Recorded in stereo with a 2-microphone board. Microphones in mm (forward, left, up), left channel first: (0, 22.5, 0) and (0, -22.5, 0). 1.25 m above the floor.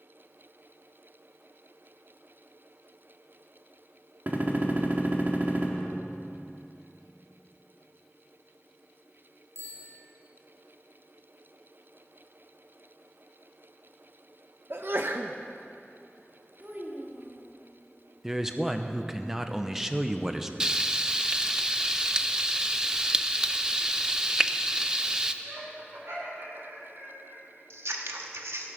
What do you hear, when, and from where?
4.3 s a gunshot: 45° right (ahead or behind), 1.5 m
9.6 s a bicycle bell: 75° right (ahead or behind), 6.5 m
14.7 s a sneeze: 55° right (ahead or behind), 0.8 m
16.6 s a child speaking: 40° right (ahead or behind), 2 m
18.2 s a man speaking: 10° right (ahead or behind), 0.9 m
20.6 s frying: 15° right (ahead or behind), 0.5 m
25.4 s laughter: 85° right, 5 m
27.7 s scissors: 75° right (ahead or behind), 1.4 m